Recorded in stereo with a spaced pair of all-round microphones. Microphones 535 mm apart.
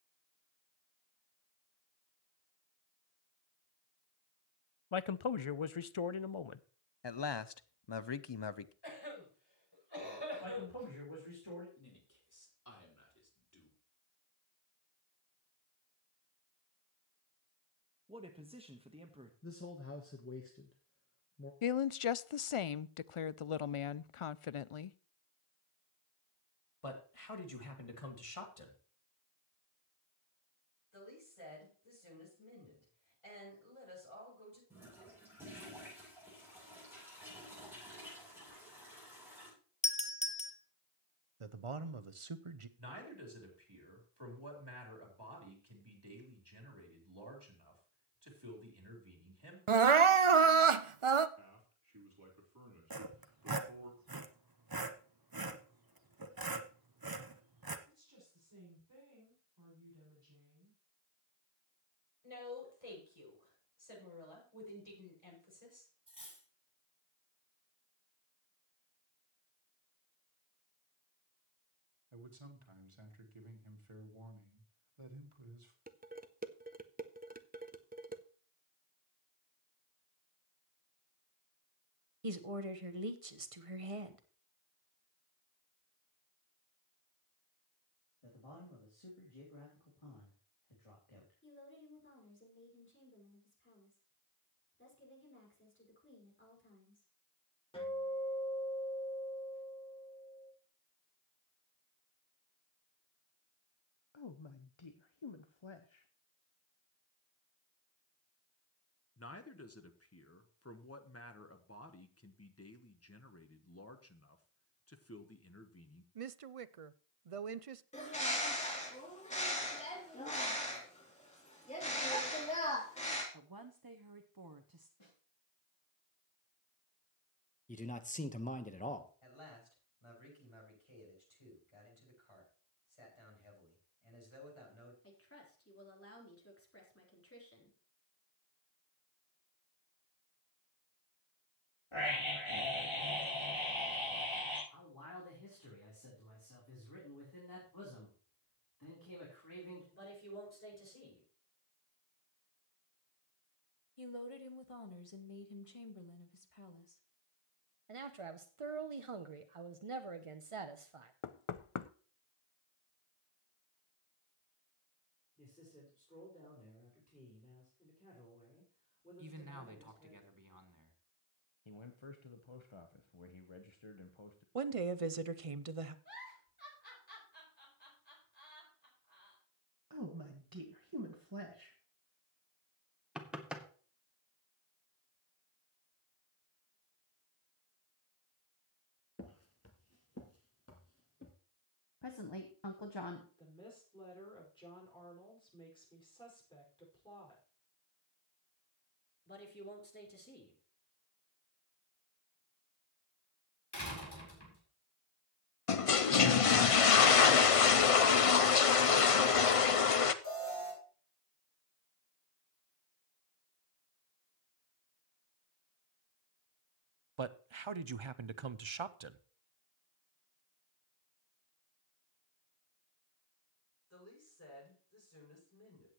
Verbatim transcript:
My composure was restored in a moment. At last, Mavriki Mavrik. My composure was restored. In any case, I am not his dupe. What a position for the Emperor. This old house had wasted. More Feelings just the same, declared the little man confidently. But how did you happen to come to Shopton? The least said, the soonest mended. And let us all go to... At the bottom of a super G... Neither does it appear from what matter a body can be daily generated large enough to fill the intervening hem... She was like a furnace. Before... It's just the same thing, argued Emma Jane. No, thank you, said Marilla with indignant emphasis. I would sometimes, after giving him fair warning, let him put his... He's ordered her leeches to her head. At the bottom of a super geographical pond had dropped out. You loaded him with honors and made him chamberlain of his palace, thus giving him access to the queen at all times. Oh, my dear, human flesh. Neither does it appear from what matter a body can be daily generated large enough to fill the intervening... Mister Wicker, though interest... But once they hurried forward to... You do not seem to mind it at all. At last, Mavriki Mavrikevich, too, got into the cart, sat down heavily, and as though without no... I trust you will allow me to express my contrition. How wild a history, I said to myself, is written within that bosom. Then came a craving... But if you won't stay to see... You loaded him with honors and made him chamberlain of his palace. And after I was thoroughly hungry, I was never again satisfied. The assistant strolled down there after tea and asked in a casual way... Even now they talk together beyond there. He went first to the post office, where he registered and posted... One day a visitor came to the house. Oh, my dear, human flesh. Presently, Uncle John. The missed letter of John Arnold's makes me suspect to plot. But if you won't stay to see... But how did you happen to come to Shopton? The least said, the soonest mended.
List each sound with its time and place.
4.9 s a man speaking: 65° left (ahead or behind), 0.6 m
7.0 s a man speaking: 50° left (ahead or behind), 0.6 m
8.8 s a cough: 50° left (ahead or behind), 8 m
10.4 s a man speaking: 60° left (ahead or behind), 4 m
11.8 s a man speaking: 35° left (ahead or behind), 4.5 m
18.1 s a man speaking: 10° right (ahead or behind), 1.1 m
19.4 s a man speaking: 25° left (ahead or behind), 1.1 m
21.6 s a woman speaking: 70° left (ahead or behind), 0.5 m
26.8 s a man speaking: 80° left, 2 m
30.9 s a woman speaking: 70° left (ahead or behind), 8 m
34.7 s a toilet flushing: 5° right (ahead or behind), 8 m
39.8 s a doorbell: 15° left (ahead or behind), 1.0 m
41.4 s a man speaking: 65° right (ahead or behind), 0.9 m
42.8 s a man speaking: 50° right (ahead or behind), 4 m
49.7 s crying: 65° right (ahead or behind), 0.7 m
51.4 s a man speaking: 40° right (ahead or behind), 4 m
52.9 s sawing: 40° right (ahead or behind), 0.9 m
57.9 s a woman speaking: 45° right (ahead or behind), 6 m
62.2 s a woman speaking: 80° left, 6 m
66.1 s cutlery clinking: 35° right (ahead or behind), 8 m
72.1 s a man speaking: 65° right (ahead or behind), 1.5 m
75.9 s dishes clattering: 15° right (ahead or behind), 0.6 m
82.2 s a woman speaking: 80° right, 1.3 m
88.2 s a man speaking: 85° left, 3 m
91.4 s a woman speaking: 20° left (ahead or behind), 5.5 m
97.7 s a guitar: 10° left (ahead or behind), 5.5 m
104.1 s a woman speaking: 60° left (ahead or behind), 0.8 m
109.2 s a man speaking: 25° left (ahead or behind), 1.1 m
116.2 s a woman speaking: 85° right, 0.6 m
117.9 s a bird: 10° left (ahead or behind), 3 m
123.3 s a woman speaking: 40° right (ahead or behind), 0.9 m
125.0 s a snare drum: 60° left (ahead or behind), 9 m
127.7 s a man speaking: 15° left (ahead or behind), 1.1 m
129.2 s a man speaking: 65° left (ahead or behind), 7 m
135.0 s a woman speaking: 25° left (ahead or behind), 3.5 m
141.9 s a scream: 60° left (ahead or behind), 3.5 m
144.7 s a man speaking: 40° left (ahead or behind), 4 m
149.9 s a man speaking: 25° left (ahead or behind), 7.5 m
154.0 s a woman speaking: 80° left, 1.6 m
157.9 s a man speaking: 70° right (ahead or behind), 0.8 m
161.2 s knocking: 65° left (ahead or behind), 0.6 m
165.4 s a man speaking: 15° left (ahead or behind), 5 m
169.2 s a man speaking: 35° right (ahead or behind), 1.9 m
171.7 s a man speaking: 60° left (ahead or behind), 1.0 m
174.6 s a woman speaking: 80° right, 0.8 m
176.1 s a giggle: 20° left (ahead or behind), 6 m
179.9 s a woman speaking: 40° right (ahead or behind), 1.8 m
183.2 s knocking: centre (ahead or behind), 1.3 m
189.2 s footsteps: 25° left (ahead or behind), 1.6 m
192.0 s a woman speaking: 50° left (ahead or behind), 1.3 m
193.4 s a woman speaking: 10° left (ahead or behind), 5 m
199.3 s a man speaking: 20° left (ahead or behind), 3.5 m
203.7 s a door slam: 45° left (ahead or behind), 4.5 m
205.7 s a toilet flushing: 80° left, 0.7 m
210.2 s an alarm: 30° left (ahead or behind), 6.5 m
217.2 s a man speaking: 60° right (ahead or behind), 0.7 m
223.9 s a woman speaking: 30° left (ahead or behind), 7 m